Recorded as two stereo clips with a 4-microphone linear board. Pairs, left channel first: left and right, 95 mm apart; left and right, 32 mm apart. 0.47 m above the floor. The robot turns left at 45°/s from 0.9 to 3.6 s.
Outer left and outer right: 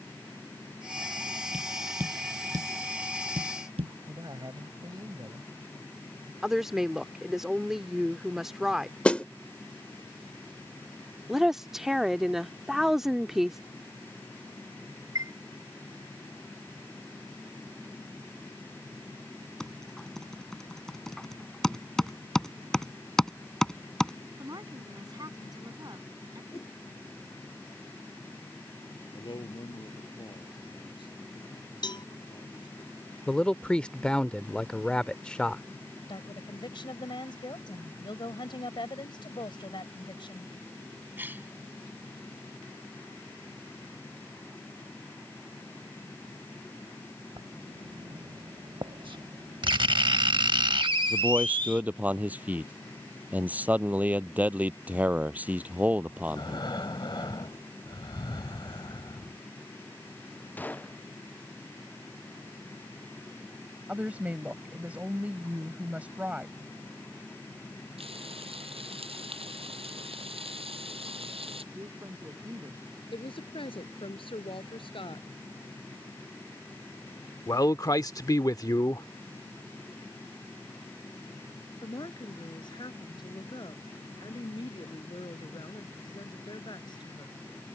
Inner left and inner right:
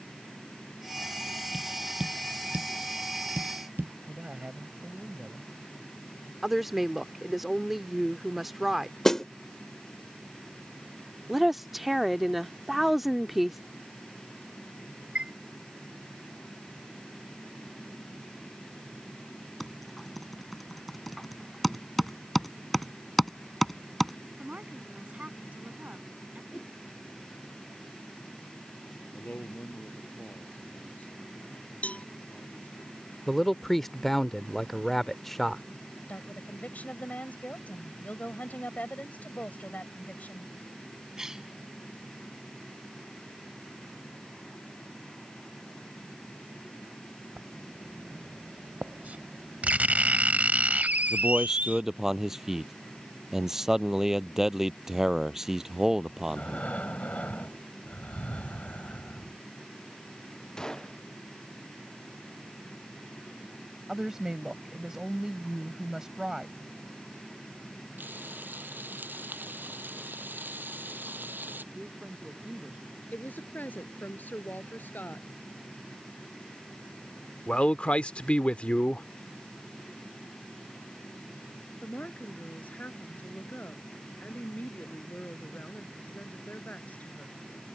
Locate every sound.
1.5 s tapping: centre (ahead or behind); by 3.9 s 85° right
4.1 s a man speaking: 50° right (ahead or behind)
6.4 s a woman speaking: 5° right (ahead or behind)
9.1 s a snare drum: 10° left (ahead or behind)
11.3 s a woman speaking: 5° right (ahead or behind)
15.2 s a chime: 35° right (ahead or behind)
19.6 s typing on a keyboard: 5° left (ahead or behind)
24.4 s a woman speaking: 40° right (ahead or behind)
26.5 s a whoosh: 35° left (ahead or behind)
29.1 s a man speaking: 50° left (ahead or behind)
31.8 s a cowbell: 50° left (ahead or behind)
33.3 s a man speaking: 10° left (ahead or behind)
36.1 s a woman speaking: 55° left (ahead or behind)
41.2 s a cough: 20° right (ahead or behind)
47.4 s writing: 60° right (ahead or behind)
51.1 s a man speaking: 15° right (ahead or behind)
56.3 s breathing: 50° left (ahead or behind)
60.6 s a gunshot: 15° left (ahead or behind)
63.9 s a woman speaking: 15° right (ahead or behind)
68.0 s frying: 80° right
71.7 s a woman speaking: 30° right (ahead or behind)
73.1 s a woman speaking: 65° left (ahead or behind)
77.5 s a man speaking: 40° left (ahead or behind)
81.8 s a woman speaking: 50° left (ahead or behind)